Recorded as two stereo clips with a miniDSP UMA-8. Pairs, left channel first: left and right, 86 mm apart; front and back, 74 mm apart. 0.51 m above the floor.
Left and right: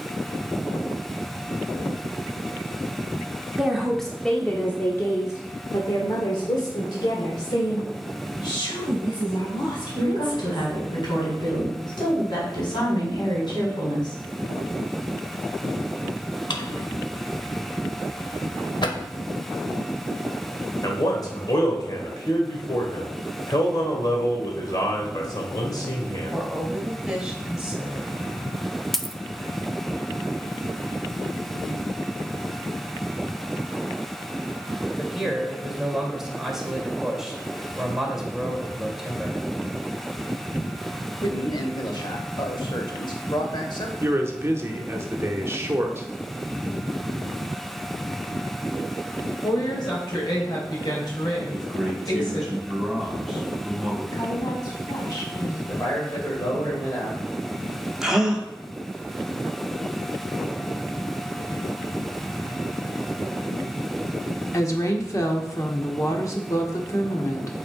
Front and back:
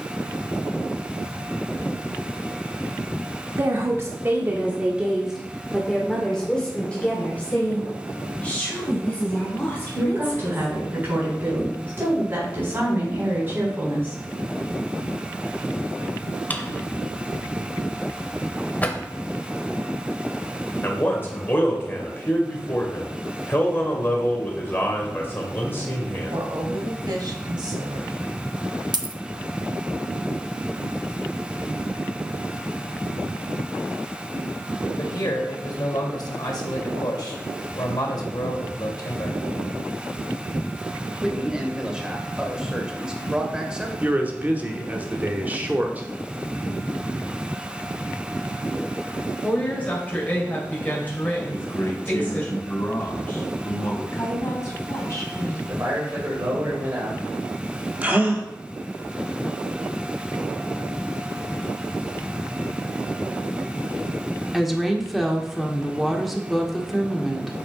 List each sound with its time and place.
3.6 s a woman speaking: 170° right, 1.0 m; by 10.7 s 60° left, 3.5 m
9.9 s a woman speaking: 120° left, 4 m
16.5 s a drawer: 65° left, 0.9 m
20.8 s a man speaking: 55° left, 1.9 m
26.3 s a woman speaking: 170° right, 1.9 m
28.9 s a dropped coin: 175° left, 0.6 m
35.0 s a man speaking: 5° right, 1.6 m
41.2 s a man speaking: 100° left, 1.5 m
44.0 s a man speaking: 125° right, 1.0 m
49.4 s a woman speaking: 65° left, 2.5 m
51.5 s a man speaking: 5° left, 1.5 m
54.1 s a woman speaking: 50° left, 3.5 m
55.7 s a man speaking: 135° left, 2 m
58.0 s a gasp: 165° right, 1.1 m
64.5 s a woman speaking: 90° left, 1.2 m